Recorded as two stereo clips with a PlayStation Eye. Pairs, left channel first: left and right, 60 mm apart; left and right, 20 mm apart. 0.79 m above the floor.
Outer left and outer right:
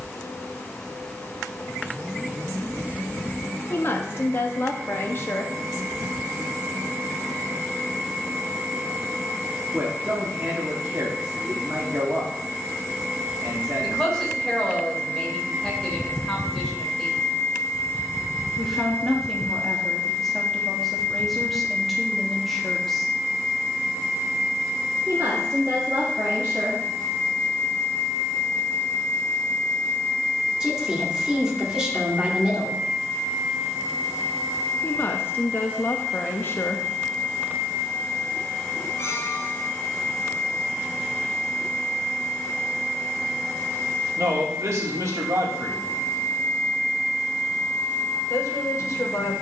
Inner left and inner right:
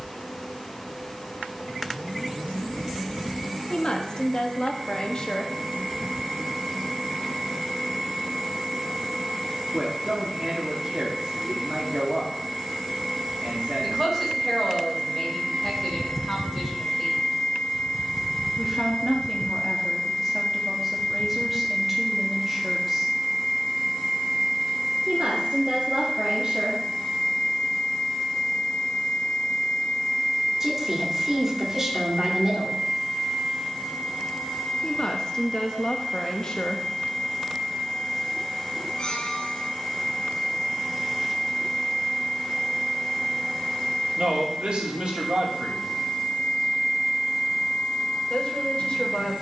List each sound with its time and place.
3.7 s a woman speaking: 45° left (ahead or behind), 1.1 m
9.7 s a man speaking: 35° right (ahead or behind), 1.6 m
13.8 s a woman speaking: 10° left (ahead or behind), 3 m
18.6 s a woman speaking: centre (ahead or behind), 1.4 m
25.1 s a woman speaking: 45° right (ahead or behind), 1.6 m
30.6 s a woman speaking: 15° right (ahead or behind), 2.5 m
34.8 s a woman speaking: 40° left (ahead or behind), 0.7 m
39.0 s a squeak: 55° left (ahead or behind), 1.4 m
44.2 s a man speaking: 65° right (ahead or behind), 2.5 m
48.3 s a woman speaking: 60° left (ahead or behind), 2.5 m